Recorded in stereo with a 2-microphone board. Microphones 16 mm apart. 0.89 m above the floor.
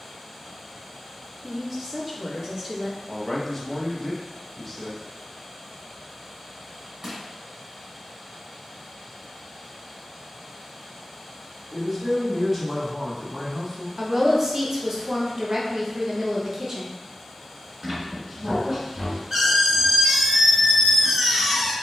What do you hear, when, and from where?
1.4 s a woman speaking: 25° right (ahead or behind), 0.9 m
3.1 s a man speaking: 10° left (ahead or behind), 0.5 m
7.0 s crushing: 45° right (ahead or behind), 1.6 m
11.7 s a man speaking: centre (ahead or behind), 1.0 m
14.0 s a woman speaking: 25° right (ahead or behind), 0.5 m
17.8 s a squeak: 45° right (ahead or behind), 1.6 m